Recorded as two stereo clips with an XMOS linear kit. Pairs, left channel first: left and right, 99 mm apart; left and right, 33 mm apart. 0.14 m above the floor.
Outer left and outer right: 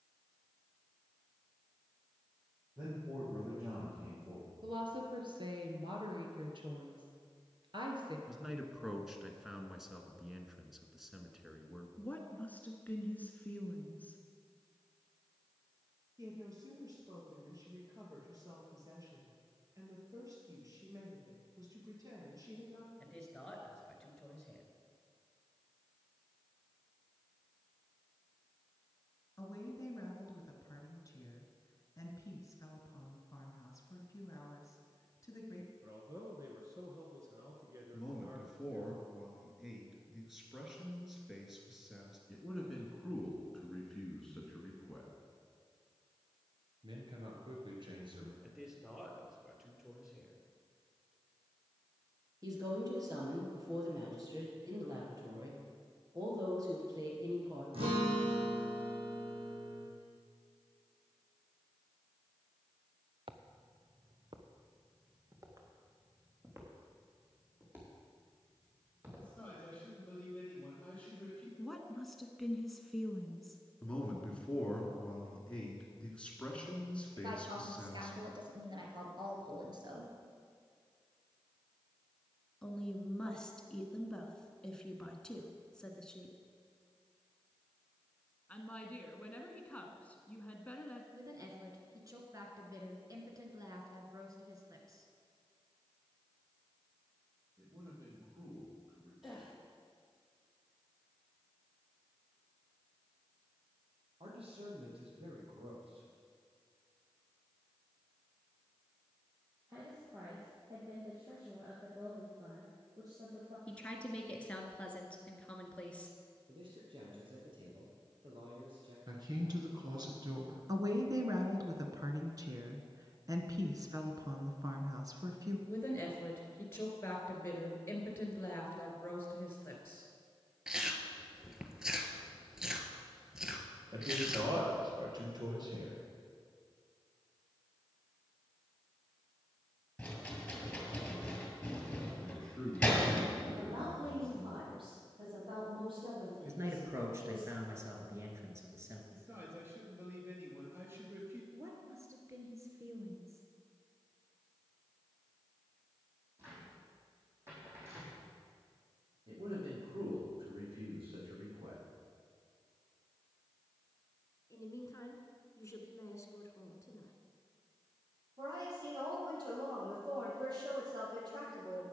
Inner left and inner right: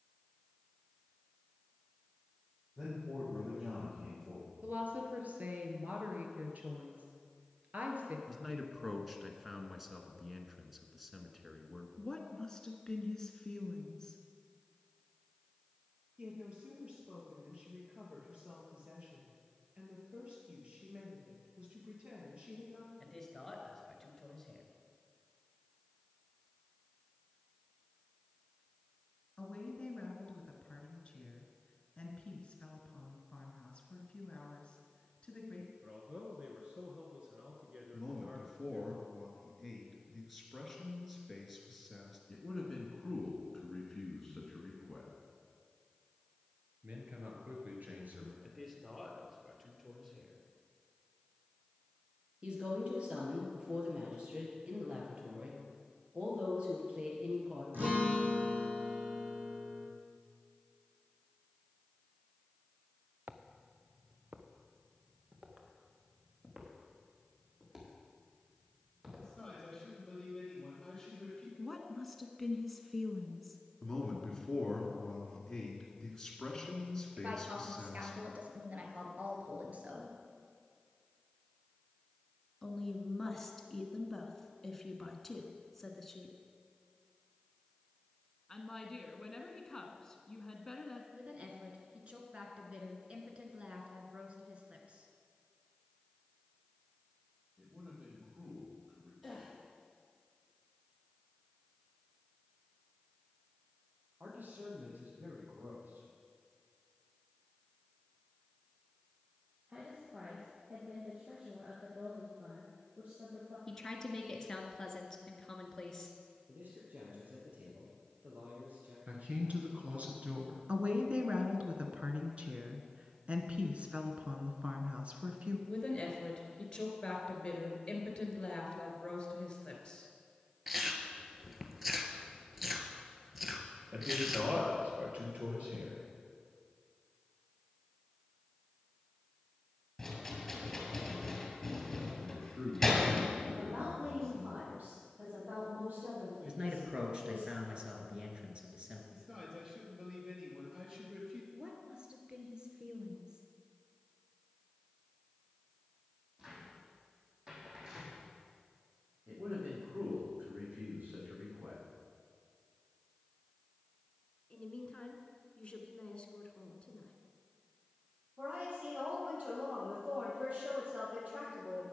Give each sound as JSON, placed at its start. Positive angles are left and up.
{"t": 2.8, "sound": "a man speaking", "side_deg": -25, "distance_m": 4.0}
{"t": 4.6, "sound": "a woman speaking", "side_deg": -55, "distance_m": 1.9}
{"t": 8.3, "sound": "a man speaking", "side_deg": -5, "distance_m": 1.2}
{"t": 12.0, "sound": "a woman speaking", "side_deg": 15, "distance_m": 1.4}
{"t": 16.2, "sound": "a woman speaking", "side_deg": -35, "distance_m": 3.5}
{"t": 23.0, "sound": "a man speaking", "side_deg": 5, "distance_m": 2.5}
{"t": 29.4, "sound": "a woman speaking", "side_deg": 35, "distance_m": 2.0}
{"t": 35.8, "sound": "a man speaking", "side_deg": -35, "distance_m": 1.5}
{"t": 37.9, "sound": "a man speaking", "side_deg": -5, "distance_m": 2.5}
{"t": 42.3, "sound": "a man speaking", "side_deg": 5, "distance_m": 1.6}
{"t": 46.8, "sound": "a man speaking", "side_deg": -55, "distance_m": 2.5}
{"t": 48.4, "sound": "a man speaking", "side_deg": -5, "distance_m": 2.5}
{"t": 52.4, "sound": "a woman speaking", "side_deg": -35, "distance_m": 3.5}
{"t": 57.7, "sound": "a guitar", "side_deg": -70, "distance_m": 4.5}
{"t": 63.3, "sound": "footsteps", "side_deg": -65, "distance_m": 0.9}
{"t": 69.2, "sound": "a man speaking", "side_deg": 15, "distance_m": 4.5}
{"t": 71.6, "sound": "a woman speaking", "side_deg": 0, "distance_m": 1.1}
{"t": 73.8, "sound": "a man speaking", "side_deg": 10, "distance_m": 2.0}
{"t": 77.2, "sound": "a woman speaking", "side_deg": -50, "distance_m": 2.0}
{"t": 82.6, "sound": "a woman speaking", "side_deg": 10, "distance_m": 1.4}
{"t": 88.5, "sound": "a woman speaking", "side_deg": 15, "distance_m": 1.3}
{"t": 91.1, "sound": "a woman speaking", "side_deg": -35, "distance_m": 2.0}
{"t": 97.6, "sound": "a man speaking", "side_deg": -35, "distance_m": 4.0}
{"t": 99.2, "sound": "a gasp", "side_deg": -5, "distance_m": 2.5}
{"t": 104.2, "sound": "a man speaking", "side_deg": -75, "distance_m": 4.0}
{"t": 109.7, "sound": "a woman speaking", "side_deg": -35, "distance_m": 3.0}
{"t": 113.7, "sound": "a woman speaking", "side_deg": 10, "distance_m": 1.8}
{"t": 116.5, "sound": "a man speaking", "side_deg": -60, "distance_m": 3.0}
{"t": 119.1, "sound": "a man speaking", "side_deg": -45, "distance_m": 2.5}
{"t": 120.7, "sound": "a woman speaking", "side_deg": -40, "distance_m": 1.4}
{"t": 125.7, "sound": "a woman speaking", "side_deg": 25, "distance_m": 2.5}
{"t": 130.7, "sound": "chewing", "side_deg": -5, "distance_m": 1.2}
{"t": 133.9, "sound": "a man speaking", "side_deg": -45, "distance_m": 3.5}
{"t": 140.0, "sound": "a rattle", "side_deg": 10, "distance_m": 2.5}
{"t": 142.2, "sound": "a man speaking", "side_deg": 10, "distance_m": 2.5}
{"t": 143.6, "sound": "a woman speaking", "side_deg": -60, "distance_m": 5.0}
{"t": 146.4, "sound": "a man speaking", "side_deg": -30, "distance_m": 2.5}
{"t": 149.1, "sound": "a man speaking", "side_deg": -20, "distance_m": 3.0}
{"t": 151.5, "sound": "a woman speaking", "side_deg": -30, "distance_m": 2.0}
{"t": 156.4, "sound": "a cupboard door", "side_deg": -25, "distance_m": 5.0}
{"t": 159.3, "sound": "a man speaking", "side_deg": -70, "distance_m": 5.5}
{"t": 164.5, "sound": "a woman speaking", "side_deg": 35, "distance_m": 1.4}
{"t": 168.4, "sound": "a woman speaking", "side_deg": -45, "distance_m": 4.5}